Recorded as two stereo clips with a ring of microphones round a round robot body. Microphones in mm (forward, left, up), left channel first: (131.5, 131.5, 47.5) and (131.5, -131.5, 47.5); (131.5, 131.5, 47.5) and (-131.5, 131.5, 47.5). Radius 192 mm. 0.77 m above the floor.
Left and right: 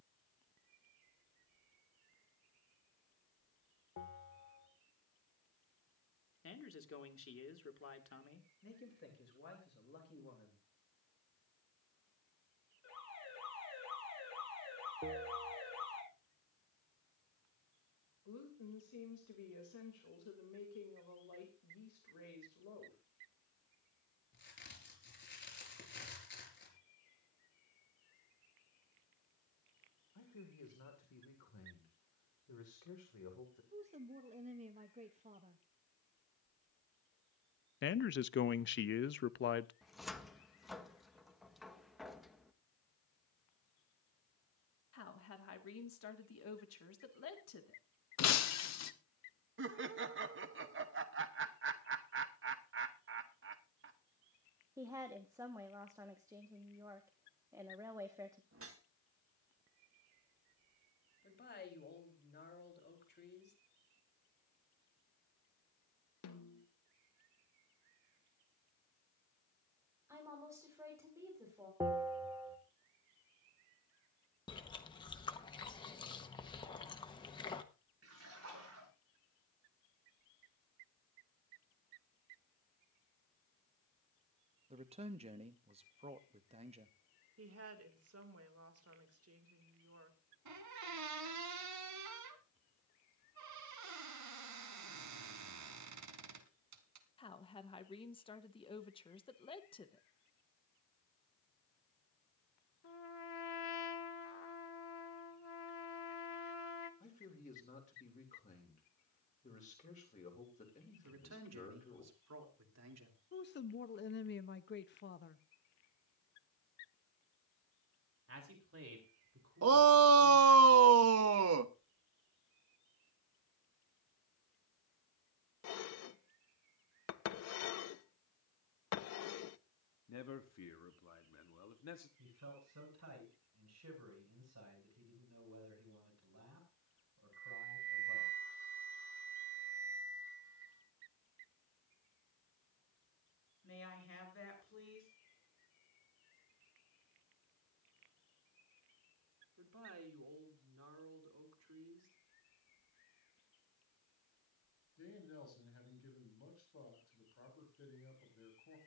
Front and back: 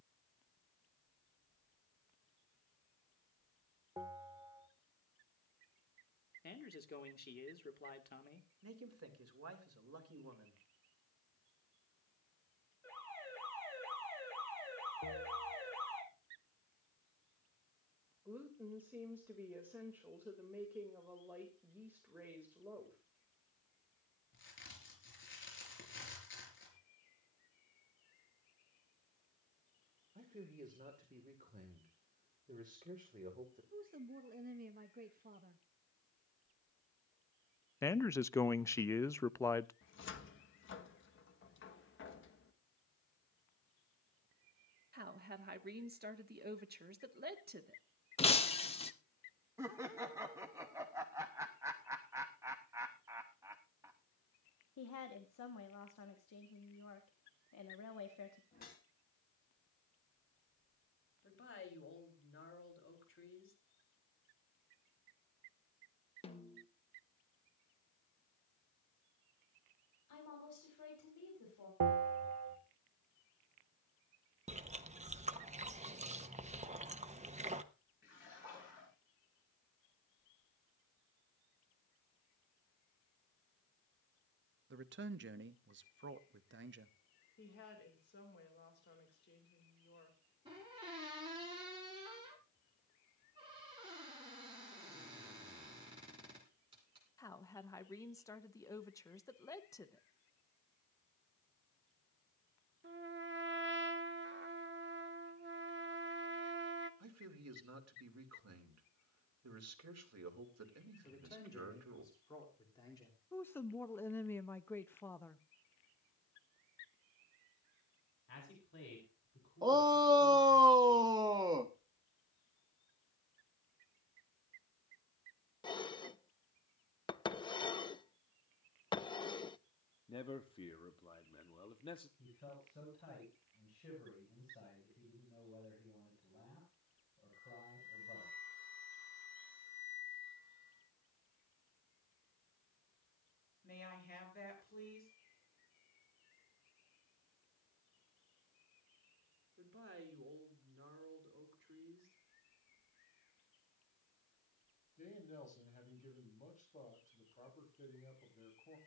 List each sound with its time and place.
4.0 s a bell: 105° left, 1.7 m
6.4 s a man speaking: 55° left, 2 m
8.6 s a man speaking: 150° left, 3 m
12.8 s an alarm: 80° left, 9.5 m
15.0 s a bell: 40° right, 0.9 m
18.2 s a woman speaking: 95° left, 3 m
24.3 s a crack: 45° left, 5.5 m
30.1 s a man speaking: 120° left, 2 m
33.7 s a woman speaking: 140° right, 0.8 m
37.8 s a man speaking: 75° left, 0.6 m
39.8 s a cupboard door: straight ahead, 1.4 m
44.9 s a woman speaking: 130° left, 1.8 m
48.2 s breaking glass: 70° left, 1.3 m
49.6 s laughter: 105° right, 1.0 m
54.8 s a woman speaking: 10° right, 1.6 m
58.5 s a whoosh: 60° right, 2 m
61.2 s a woman speaking: 40° left, 4 m
66.2 s a snare drum: 70° left, 1.9 m
70.1 s a woman speaking: 10° right, 5 m
71.8 s a bell: 170° right, 0.9 m
74.5 s chewing: 145° left, 1.0 m
78.0 s a splash: 60° right, 6.5 m
84.7 s a man speaking: 150° right, 0.6 m
87.4 s a woman speaking: 60° right, 2.5 m
90.5 s a squeak: 105° right, 1.2 m
97.2 s a woman speaking: 60° left, 1.0 m
102.8 s a trumpet: 135° left, 1.6 m
107.0 s a man speaking: 160° left, 2.5 m
111.0 s a man speaking: 80° right, 3 m
113.3 s a woman speaking: 80° left, 0.8 m
118.3 s a man speaking: 55° right, 3.5 m
119.6 s a shout: 105° right, 0.7 m
125.6 s dishes clattering: 75° left, 0.6 m
130.1 s a man speaking: 70° left, 1.2 m
132.2 s a man speaking: 70° right, 8 m
137.3 s a flute: 45° right, 5 m
143.6 s a woman speaking: 55° left, 9.5 m
149.6 s a woman speaking: 125° right, 2.5 m
155.0 s a man speaking: 60° left, 7.5 m